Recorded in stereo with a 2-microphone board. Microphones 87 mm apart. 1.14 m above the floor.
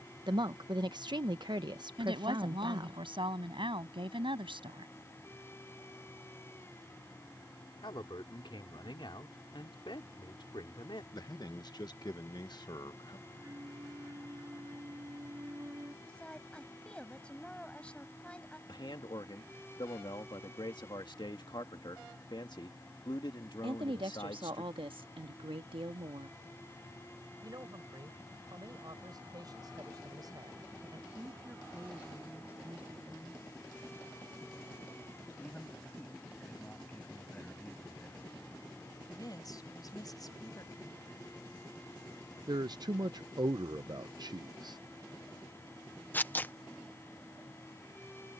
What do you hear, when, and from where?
0.3 s a woman speaking: 60° right (ahead or behind)
2.0 s a woman speaking: 75° right (ahead or behind)
7.8 s a man speaking: 70° left (ahead or behind)
11.1 s a man speaking: 55° left (ahead or behind)
13.3 s a flute: 35° right (ahead or behind)
16.1 s a woman speaking: 10° left (ahead or behind)
18.7 s a man speaking: 60° left (ahead or behind)
23.6 s a woman speaking: 80° right
27.4 s a man speaking: 50° right (ahead or behind)
31.1 s a woman speaking: 15° right (ahead or behind)
35.4 s a man speaking: 20° left (ahead or behind)
39.1 s a woman speaking: 45° left (ahead or behind)
42.5 s a man speaking: 55° right (ahead or behind)
46.1 s tearing paper: 20° left (ahead or behind)